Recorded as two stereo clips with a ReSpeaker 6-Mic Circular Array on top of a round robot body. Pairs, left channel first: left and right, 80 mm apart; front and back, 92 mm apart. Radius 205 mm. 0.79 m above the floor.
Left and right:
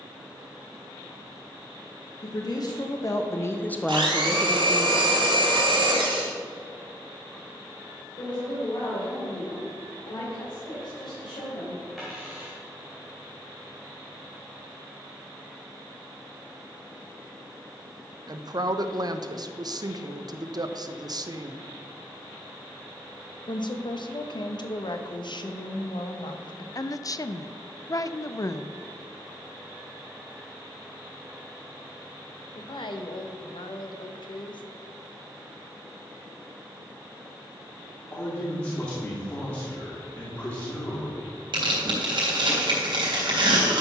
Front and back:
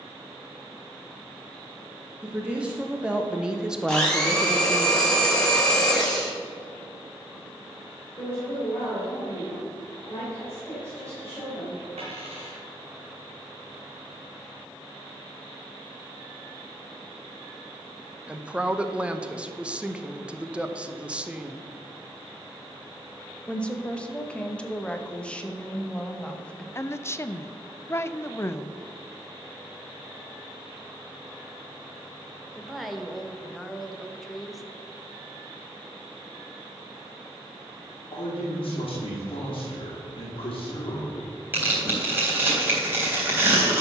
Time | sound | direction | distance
2.2 | a woman speaking | 105° left | 1.6 m
3.9 | a blender | 80° right | 2 m
8.2 | a woman speaking | 70° left | 3.5 m
12.0 | a dropped coin | straight behind | 0.7 m
18.3 | a woman speaking | 105° right | 1.0 m
23.5 | a woman speaking | 80° left | 1.2 m
26.8 | a woman speaking | 55° left | 0.7 m
32.5 | a woman speaking | 90° left | 1.2 m
38.1 | a man speaking | 35° left | 2.5 m
41.5 | tearing paper | 110° right | 3.5 m